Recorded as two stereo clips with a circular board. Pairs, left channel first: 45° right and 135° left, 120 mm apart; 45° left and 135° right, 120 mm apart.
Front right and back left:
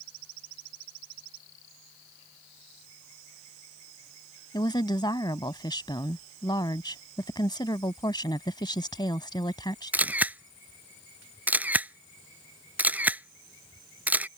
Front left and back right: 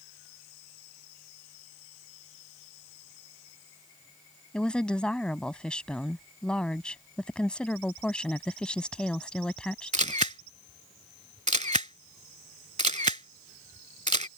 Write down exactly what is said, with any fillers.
It was a desirable fishbone, large, with a considerable portion of the fish's tail still attached to it.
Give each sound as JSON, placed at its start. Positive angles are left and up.
{"t": 4.5, "sound": "a woman speaking", "azimuth_deg": -30}
{"t": 9.9, "sound": "a camera shutter", "azimuth_deg": -150}